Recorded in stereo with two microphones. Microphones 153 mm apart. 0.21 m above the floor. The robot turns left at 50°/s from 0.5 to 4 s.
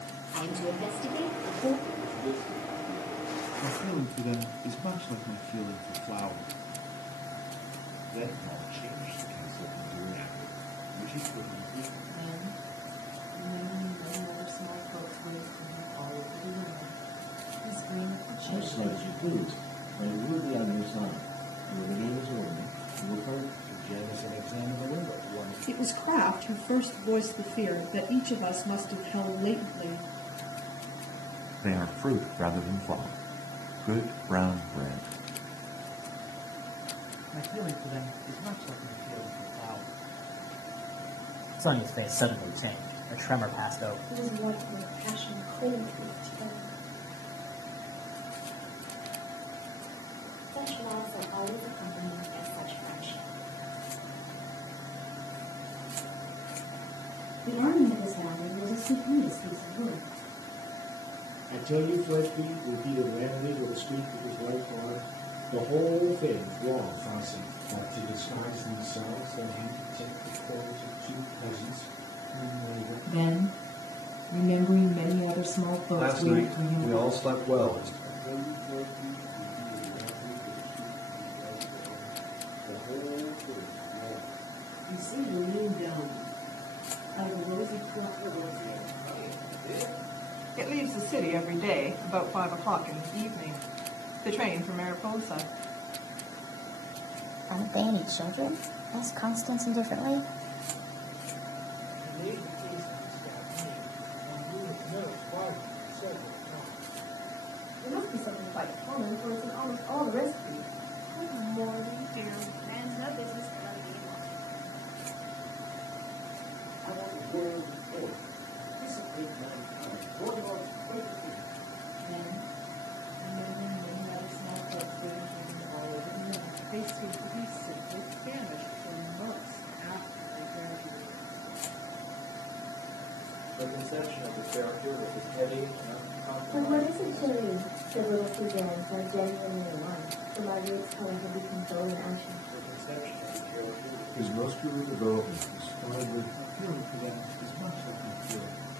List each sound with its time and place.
0.3 s a woman speaking: 60° left, 5 m; by 1.7 s 5° right, 5 m
1.8 s a man speaking: 100° right, 4.5 m; by 3.4 s straight behind, 4.5 m
3.6 s a man speaking: 55° left (ahead or behind), 1.8 m; by 6.5 s 50° left (ahead or behind), 1.8 m
8.1 s a man speaking: 60° right (ahead or behind), 3.5 m
12.1 s a woman speaking: 30° right (ahead or behind), 2.5 m
18.4 s a man speaking: 40° left (ahead or behind), 2 m
23.5 s a man speaking: 45° left (ahead or behind), 1.7 m
25.7 s a woman speaking: 60° left (ahead or behind), 2 m
31.6 s a man speaking: 15° right (ahead or behind), 1.0 m
37.3 s a man speaking: 5° left (ahead or behind), 1.5 m
41.6 s a man speaking: 20° left (ahead or behind), 1.3 m
44.1 s a woman speaking: 40° right (ahead or behind), 6.5 m
50.5 s a woman speaking: 50° left (ahead or behind), 5.5 m
57.5 s a woman speaking: 45° left (ahead or behind), 4 m
61.5 s a man speaking: 65° right (ahead or behind), 3.5 m
66.9 s a man speaking: 30° left (ahead or behind), 4 m
73.1 s a woman speaking: 45° left (ahead or behind), 2.5 m
76.0 s a man speaking: 15° right (ahead or behind), 3.5 m
78.0 s a man speaking: 20° left (ahead or behind), 4.5 m
84.9 s a woman speaking: 60° right (ahead or behind), 4 m
88.2 s a man speaking: 70° right (ahead or behind), 6.5 m
90.6 s a woman speaking: 10° right (ahead or behind), 2.0 m
97.5 s a woman speaking: 20° right (ahead or behind), 1.0 m
102.0 s a woman speaking: 45° left (ahead or behind), 8 m
107.8 s a woman speaking: centre (ahead or behind), 9.5 m
111.2 s a woman speaking: 20° right (ahead or behind), 1.1 m
112.6 s a woman speaking: 20° left (ahead or behind), 3.5 m
116.8 s a man speaking: 15° right (ahead or behind), 8.5 m
122.0 s a woman speaking: 75° right (ahead or behind), 5.5 m
126.7 s a woman speaking: 65° right (ahead or behind), 3 m
133.6 s a man speaking: 40° right (ahead or behind), 7.5 m
136.5 s a woman speaking: 20° right (ahead or behind), 7.5 m
142.5 s a man speaking: 60° right (ahead or behind), 3.5 m
144.2 s a man speaking: 30° left (ahead or behind), 4.5 m
146.4 s a man speaking: 40° right (ahead or behind), 3.5 m